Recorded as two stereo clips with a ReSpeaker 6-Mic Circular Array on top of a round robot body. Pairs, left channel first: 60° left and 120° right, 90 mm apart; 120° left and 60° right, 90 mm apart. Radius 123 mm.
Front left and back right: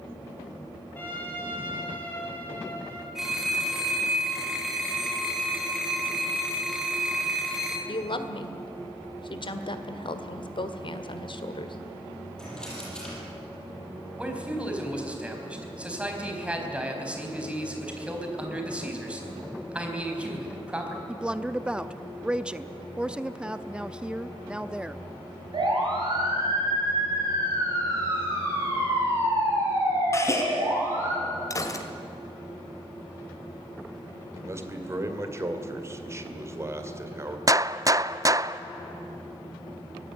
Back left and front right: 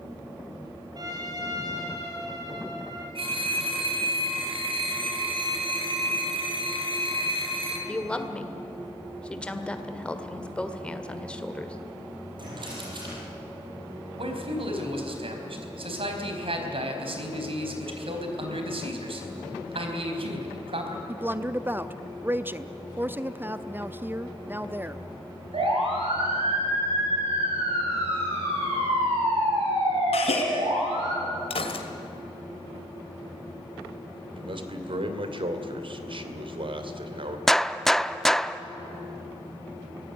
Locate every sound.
0.9 s a trumpet: 10° right, 4.5 m
3.1 s a phone ringing: 35° right, 3 m
7.9 s a woman speaking: 40° left, 1.9 m
12.4 s a drawer: 25° right, 7 m
14.2 s a man speaking: 45° right, 4 m
21.1 s a woman speaking: 60° right, 0.7 m
25.5 s a siren: 85° right, 7 m; by 31.1 s 50° right, 11 m
30.1 s a gasp: 120° left, 4 m
31.5 s a gunshot: 110° left, 1.9 m
34.4 s a man speaking: 65° right, 2.5 m
37.5 s a gunshot: 155° right, 0.6 m